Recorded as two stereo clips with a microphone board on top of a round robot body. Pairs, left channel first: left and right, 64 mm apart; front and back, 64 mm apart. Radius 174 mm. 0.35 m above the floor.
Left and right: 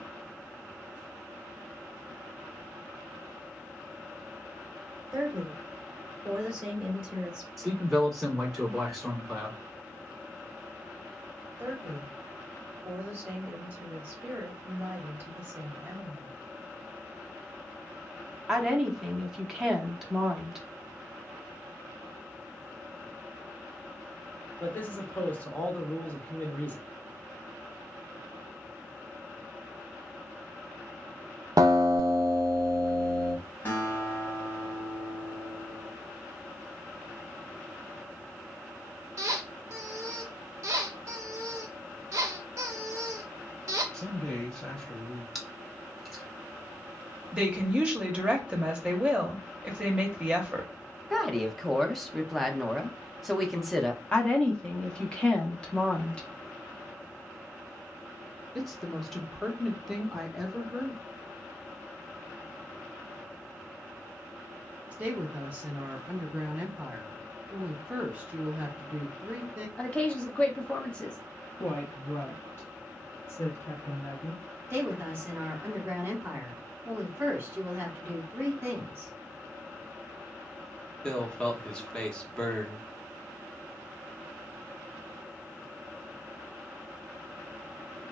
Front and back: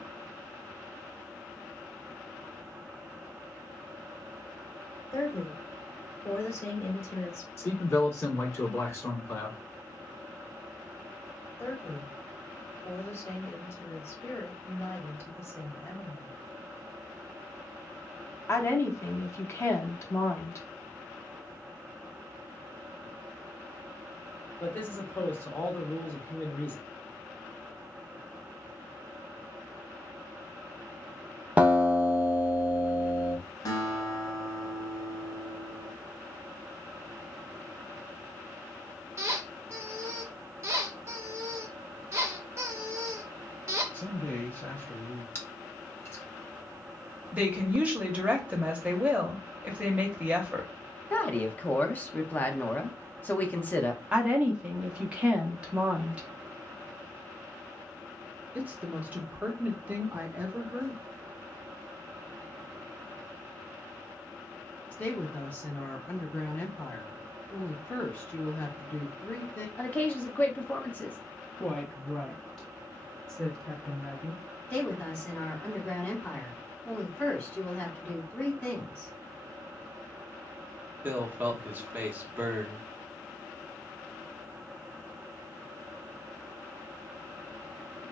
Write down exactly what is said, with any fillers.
Thirdly, for the same immaterial. Sleep envelops him like to a black storm cloud. Thirdly, for the same immaterial spirit united to the same element. Add anything, if you can, to mind. But this is opposed to all the rules of human reason. Some days after we... They can usually direct them as they will, if they make the effort. Daddy, of course, replied Nora. So we can sit up. Add anything, if you can, to mind. It's the most impertinent thing I ever heard. Stay with us in our underground empire. Only first you will have to do three things. On occasions of great performances. Quite right, said Captain Maggie. Stay with us in our underground empire. Only first you will have to do three things. Phil felt his face burn.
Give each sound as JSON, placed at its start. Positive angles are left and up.
{"t": 5.1, "sound": "a woman speaking", "azimuth_deg": -20, "distance_m": 1.3}
{"t": 7.6, "sound": "a man speaking", "azimuth_deg": 0, "distance_m": 1.8}
{"t": 11.6, "sound": "a woman speaking", "azimuth_deg": -35, "distance_m": 1.4}
{"t": 18.5, "sound": "a woman speaking", "azimuth_deg": -10, "distance_m": 1.1}
{"t": 24.6, "sound": "a man speaking", "azimuth_deg": 40, "distance_m": 1.3}
{"t": 31.6, "sound": "a guitar", "azimuth_deg": -115, "distance_m": 0.7}
{"t": 33.6, "sound": "a guitar", "azimuth_deg": 30, "distance_m": 0.7}
{"t": 39.2, "sound": "a squeak", "azimuth_deg": -135, "distance_m": 0.5}
{"t": 43.9, "sound": "a man speaking", "azimuth_deg": 20, "distance_m": 1.1}
{"t": 45.4, "sound": "chewing", "azimuth_deg": 0, "distance_m": 1.4}
{"t": 47.3, "sound": "a woman speaking", "azimuth_deg": -140, "distance_m": 1.1}
{"t": 51.1, "sound": "a woman speaking", "azimuth_deg": 0, "distance_m": 0.8}
{"t": 54.1, "sound": "a woman speaking", "azimuth_deg": 140, "distance_m": 0.9}
{"t": 58.5, "sound": "a woman speaking", "azimuth_deg": 180, "distance_m": 1.1}
{"t": 64.9, "sound": "a woman speaking", "azimuth_deg": -45, "distance_m": 0.9}
{"t": 69.8, "sound": "a woman speaking", "azimuth_deg": 35, "distance_m": 0.9}
{"t": 71.6, "sound": "a woman speaking", "azimuth_deg": 80, "distance_m": 0.9}
{"t": 74.7, "sound": "a woman speaking", "azimuth_deg": -50, "distance_m": 1.6}
{"t": 81.0, "sound": "a man speaking", "azimuth_deg": 150, "distance_m": 1.0}